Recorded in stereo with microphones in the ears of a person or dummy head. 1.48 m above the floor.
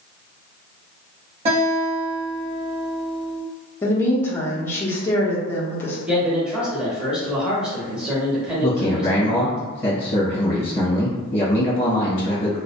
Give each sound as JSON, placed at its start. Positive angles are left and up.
{"t": 1.4, "sound": "a guitar", "side_deg": -35, "distance_m": 0.7}
{"t": 3.8, "sound": "a woman speaking", "side_deg": 15, "distance_m": 0.6}
{"t": 6.1, "sound": "a man speaking", "side_deg": -5, "distance_m": 0.8}
{"t": 8.6, "sound": "a man speaking", "side_deg": 40, "distance_m": 1.0}